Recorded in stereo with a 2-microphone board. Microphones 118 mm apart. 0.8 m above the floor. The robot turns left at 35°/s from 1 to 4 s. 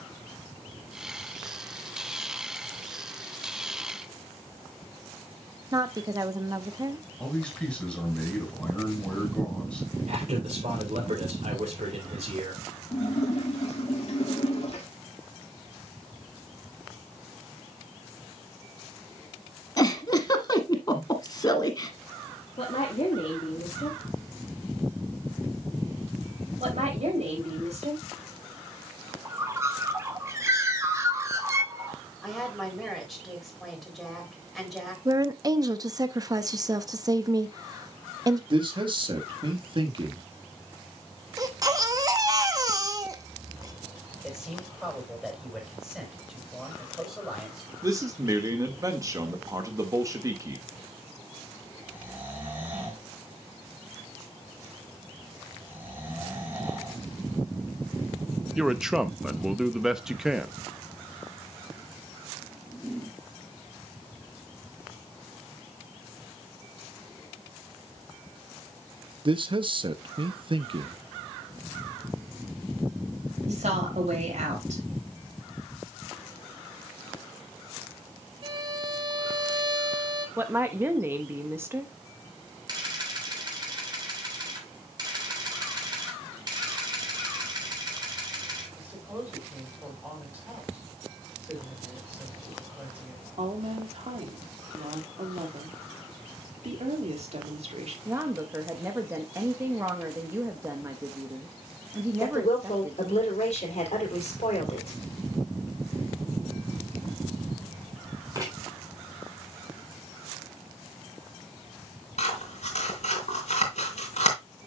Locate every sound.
5.7 s a woman speaking: 30° right (ahead or behind), 0.7 m
7.2 s a man speaking: 10° left (ahead or behind), 3.5 m
10.1 s a man speaking: 70° right (ahead or behind), 3 m
12.9 s a splash: 60° left (ahead or behind), 1.7 m
19.8 s a giggle: 35° left (ahead or behind), 1.0 m
22.6 s a woman speaking: 55° left (ahead or behind), 1.6 m
26.6 s a woman speaking: 70° right (ahead or behind), 4 m
29.2 s a bird: 25° right (ahead or behind), 0.9 m
32.2 s a woman speaking: centre (ahead or behind), 3 m
35.0 s a woman speaking: 30° right (ahead or behind), 0.7 m
38.5 s a man speaking: 45° right (ahead or behind), 1.4 m
41.4 s a baby crying: 30° right (ahead or behind), 0.8 m
44.2 s a man speaking: centre (ahead or behind), 4 m
47.8 s a man speaking: 30° right (ahead or behind), 1.4 m
51.8 s snoring: 15° right (ahead or behind), 5 m
58.5 s a man speaking: 5° right (ahead or behind), 0.6 m
62.4 s a whoosh: 5° right (ahead or behind), 1.5 m
69.2 s a man speaking: 45° right (ahead or behind), 0.6 m
73.5 s a woman speaking: 80° right, 4 m
78.4 s a violin: 45° right (ahead or behind), 1.8 m
80.4 s a woman speaking: 20° right (ahead or behind), 0.9 m
82.7 s a camera shutter: 35° right (ahead or behind), 3.5 m
88.8 s a woman speaking: 20° right (ahead or behind), 4.5 m
93.4 s a woman speaking: 65° right (ahead or behind), 1.9 m
98.0 s a woman speaking: 25° right (ahead or behind), 1.0 m
102.2 s a woman speaking: 75° left (ahead or behind), 3 m
108.3 s writing: 30° right (ahead or behind), 3.5 m
112.2 s scissors: 75° left (ahead or behind), 3.5 m